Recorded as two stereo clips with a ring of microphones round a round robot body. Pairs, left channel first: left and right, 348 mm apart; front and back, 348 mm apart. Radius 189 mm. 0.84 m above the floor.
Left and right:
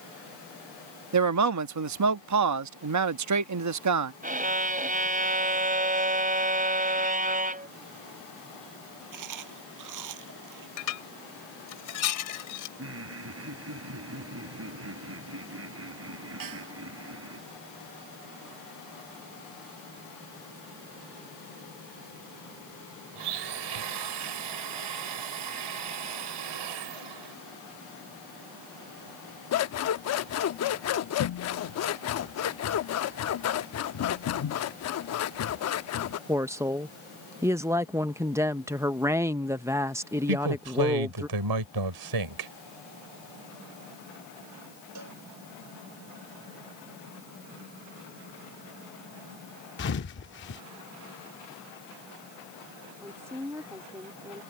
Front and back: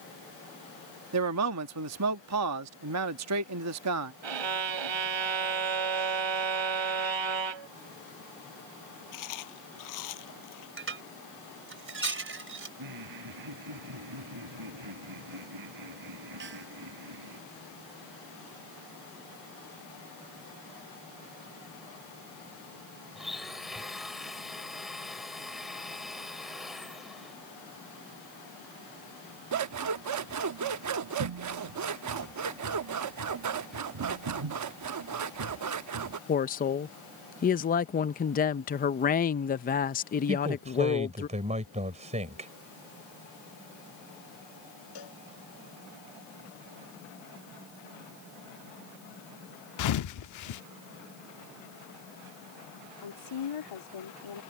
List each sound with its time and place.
1.1 s a man speaking: 130° right
4.2 s a violin: 155° right
9.1 s chewing: 45° right
10.8 s dishes clattering: 125° left
12.8 s laughter: 140° right
16.4 s a snare drum: 115° right
23.1 s a blender: 90° right
29.5 s scissors: 140° left
36.3 s a woman speaking: 20° right
40.3 s a man speaking: 105° right
45.0 s a cowbell: 40° right
49.8 s a thud: 30° left
53.0 s a woman speaking: 10° right